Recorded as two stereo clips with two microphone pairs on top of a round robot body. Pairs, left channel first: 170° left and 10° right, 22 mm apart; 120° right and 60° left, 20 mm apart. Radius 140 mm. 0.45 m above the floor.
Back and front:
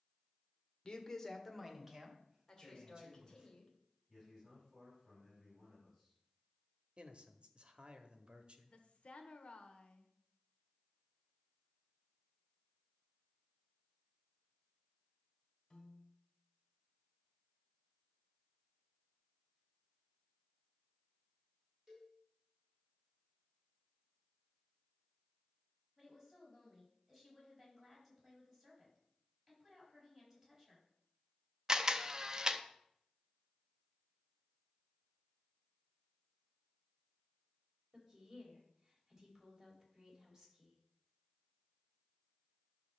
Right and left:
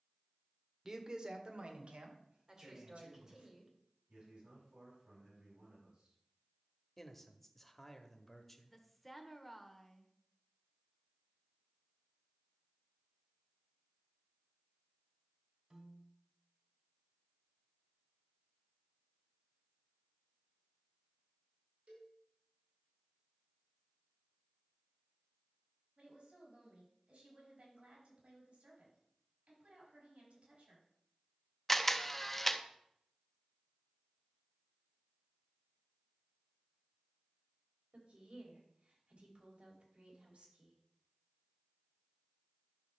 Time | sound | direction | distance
0.8 | a man speaking | 130° left | 1.6 m
2.5 | a woman speaking | 125° left | 2.5 m
4.1 | a man speaking | 65° left | 4.5 m
7.0 | a man speaking | 40° right | 1.1 m
8.7 | a woman speaking | 155° left | 1.6 m
15.7 | a piano | 120° left | 2.5 m
21.9 | a cowbell | 70° left | 4.5 m
26.0 | a woman speaking | 75° left | 5 m
31.7 | a camera shutter | 55° right | 0.9 m
37.9 | a woman speaking | 65° left | 3 m